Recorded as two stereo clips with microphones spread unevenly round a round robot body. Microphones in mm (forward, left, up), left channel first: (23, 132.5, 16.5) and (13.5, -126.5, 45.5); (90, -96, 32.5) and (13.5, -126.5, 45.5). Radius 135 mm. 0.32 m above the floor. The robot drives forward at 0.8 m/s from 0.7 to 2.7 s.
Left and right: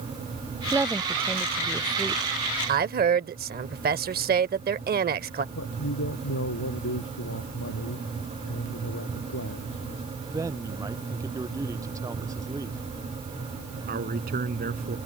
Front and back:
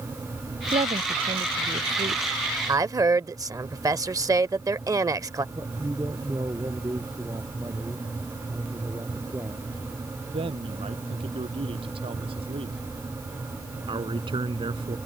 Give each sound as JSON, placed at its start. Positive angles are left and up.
{"t": 0.7, "sound": "a woman speaking", "azimuth_deg": -175}
{"t": 2.7, "sound": "a woman speaking", "azimuth_deg": -130}
{"t": 5.5, "sound": "a man speaking", "azimuth_deg": 135}
{"t": 10.2, "sound": "a man speaking", "azimuth_deg": -170}
{"t": 13.9, "sound": "a man speaking", "azimuth_deg": -150}